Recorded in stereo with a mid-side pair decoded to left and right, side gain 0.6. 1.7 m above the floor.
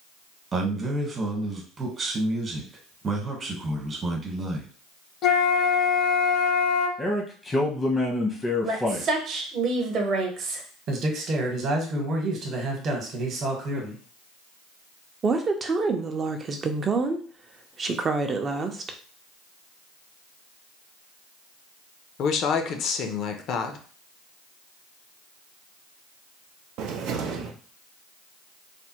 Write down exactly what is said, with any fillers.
I'm very fond of books and music. My harpsichord was my delight. Eric killed the men in fair Let fight. Let such leave the ranks. As Dick stared, his eyes grew more used to the half-dusk, and he saw clearly. What a time the lark has been gone, she cried at last. I wish I could sing like that.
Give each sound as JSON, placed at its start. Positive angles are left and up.
{"t": 0.5, "sound": "a man speaking", "azimuth_deg": -30, "distance_m": 1.2}
{"t": 5.2, "sound": "a flute", "azimuth_deg": 60, "distance_m": 0.8}
{"t": 7.0, "sound": "a man speaking", "azimuth_deg": 20, "distance_m": 0.7}
{"t": 8.6, "sound": "a woman speaking", "azimuth_deg": -45, "distance_m": 1.0}
{"t": 10.9, "sound": "a man speaking", "azimuth_deg": -50, "distance_m": 1.1}
{"t": 15.2, "sound": "a woman speaking", "azimuth_deg": -30, "distance_m": 0.6}
{"t": 22.2, "sound": "a woman speaking", "azimuth_deg": 55, "distance_m": 0.6}
{"t": 26.8, "sound": "a cupboard door", "azimuth_deg": -65, "distance_m": 0.6}